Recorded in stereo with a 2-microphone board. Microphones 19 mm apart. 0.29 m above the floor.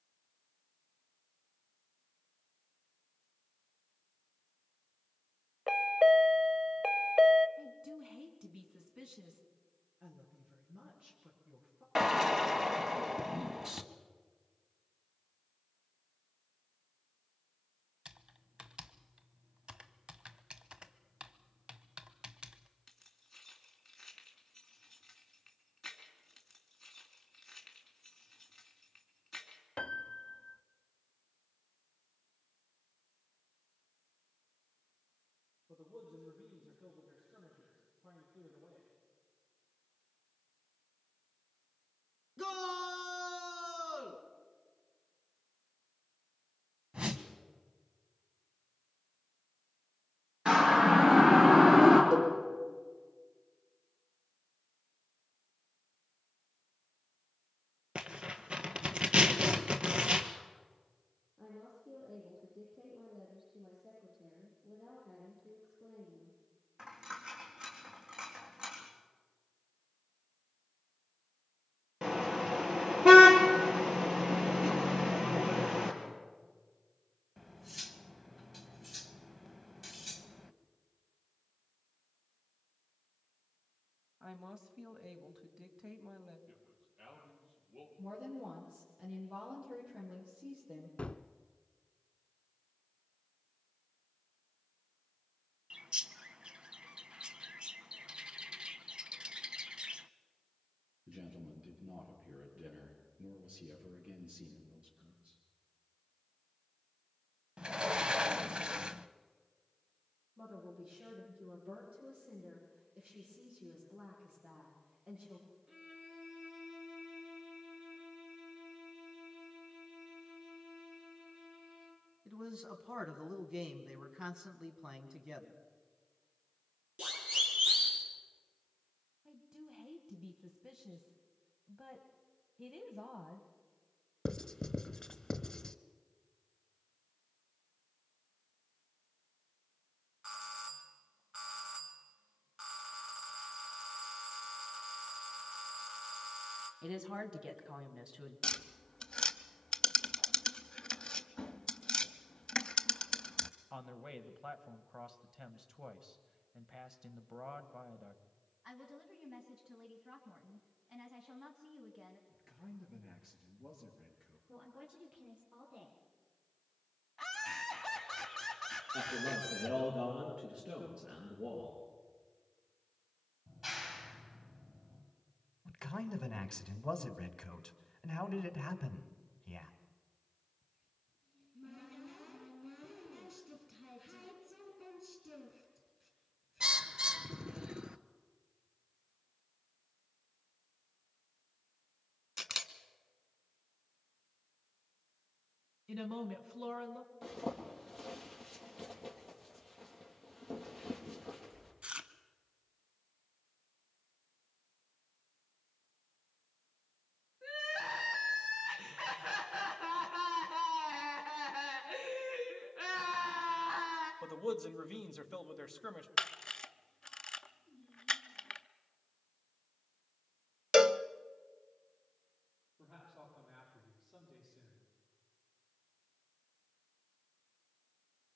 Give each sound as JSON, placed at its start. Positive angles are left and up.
{"t": 5.7, "sound": "a chime", "side_deg": -25, "distance_m": 0.9}
{"t": 7.6, "sound": "a woman speaking", "side_deg": -50, "distance_m": 3.0}
{"t": 10.0, "sound": "a woman speaking", "side_deg": -75, "distance_m": 6.5}
{"t": 11.9, "sound": "a drill", "side_deg": -25, "distance_m": 1.1}
{"t": 18.1, "sound": "typing on a keyboard", "side_deg": -60, "distance_m": 0.8}
{"t": 22.9, "sound": "keys jangling", "side_deg": 10, "distance_m": 2.5}
{"t": 29.8, "sound": "a piano", "side_deg": 60, "distance_m": 0.6}
{"t": 35.7, "sound": "a man speaking", "side_deg": -75, "distance_m": 8.0}
{"t": 42.4, "sound": "a shout", "side_deg": -25, "distance_m": 3.0}
{"t": 46.9, "sound": "a whoosh", "side_deg": -60, "distance_m": 1.4}
{"t": 50.5, "sound": "a siren", "side_deg": -60, "distance_m": 4.5}
{"t": 52.1, "sound": "a cowbell", "side_deg": -30, "distance_m": 4.0}
{"t": 58.0, "sound": "tearing paper", "side_deg": -65, "distance_m": 1.4}
{"t": 61.4, "sound": "a woman speaking", "side_deg": -20, "distance_m": 10.0}
{"t": 66.8, "sound": "a dropped coin", "side_deg": -45, "distance_m": 4.0}
{"t": 72.0, "sound": "a car horn", "side_deg": -45, "distance_m": 4.0}
{"t": 77.4, "sound": "cutlery clinking", "side_deg": -5, "distance_m": 0.9}
{"t": 84.2, "sound": "a woman speaking", "side_deg": -40, "distance_m": 2.0}
{"t": 86.5, "sound": "a man speaking", "side_deg": -75, "distance_m": 8.5}
{"t": 88.0, "sound": "a woman speaking", "side_deg": -80, "distance_m": 8.5}
{"t": 91.0, "sound": "a gunshot", "side_deg": 85, "distance_m": 0.7}
{"t": 95.7, "sound": "a bird", "side_deg": -60, "distance_m": 0.5}
{"t": 101.1, "sound": "a man speaking", "side_deg": -75, "distance_m": 7.0}
{"t": 107.6, "sound": "a sliding door", "side_deg": -60, "distance_m": 0.7}
{"t": 110.4, "sound": "a woman speaking", "side_deg": -80, "distance_m": 9.0}
{"t": 115.7, "sound": "a violin", "side_deg": -65, "distance_m": 4.0}
{"t": 122.2, "sound": "a man speaking", "side_deg": -40, "distance_m": 2.0}
{"t": 127.0, "sound": "a siren", "side_deg": -80, "distance_m": 7.0}
{"t": 129.2, "sound": "a woman speaking", "side_deg": -40, "distance_m": 1.5}
{"t": 134.2, "sound": "writing", "side_deg": 35, "distance_m": 1.0}
{"t": 140.2, "sound": "a doorbell", "side_deg": -40, "distance_m": 2.0}
{"t": 146.8, "sound": "a woman speaking", "side_deg": -50, "distance_m": 2.5}
{"t": 148.4, "sound": "tapping", "side_deg": 45, "distance_m": 0.7}
{"t": 153.7, "sound": "a man speaking", "side_deg": -30, "distance_m": 1.3}
{"t": 158.6, "sound": "a woman speaking", "side_deg": -45, "distance_m": 2.5}
{"t": 162.3, "sound": "a man speaking", "side_deg": -25, "distance_m": 6.5}
{"t": 164.5, "sound": "a woman speaking", "side_deg": -75, "distance_m": 6.0}
{"t": 167.2, "sound": "laughter", "side_deg": 5, "distance_m": 2.5}
{"t": 168.9, "sound": "a man speaking", "side_deg": -60, "distance_m": 5.5}
{"t": 173.5, "sound": "a clap", "side_deg": -25, "distance_m": 8.5}
{"t": 175.7, "sound": "a man speaking", "side_deg": 35, "distance_m": 1.7}
{"t": 180.6, "sound": "a cupboard door", "side_deg": -15, "distance_m": 4.5}
{"t": 186.6, "sound": "a bird", "side_deg": -45, "distance_m": 0.8}
{"t": 192.4, "sound": "a camera shutter", "side_deg": -25, "distance_m": 1.0}
{"t": 195.9, "sound": "a woman speaking", "side_deg": -35, "distance_m": 2.5}
{"t": 197.2, "sound": "a zipper", "side_deg": -10, "distance_m": 4.5}
{"t": 201.8, "sound": "chewing", "side_deg": -80, "distance_m": 0.7}
{"t": 207.4, "sound": "crying", "side_deg": -50, "distance_m": 2.5}
{"t": 214.2, "sound": "a man speaking", "side_deg": 10, "distance_m": 1.4}
{"t": 216.2, "sound": "a camera shutter", "side_deg": 40, "distance_m": 0.5}
{"t": 220.7, "sound": "a cowbell", "side_deg": -45, "distance_m": 0.6}
{"t": 222.8, "sound": "a man speaking", "side_deg": -45, "distance_m": 8.5}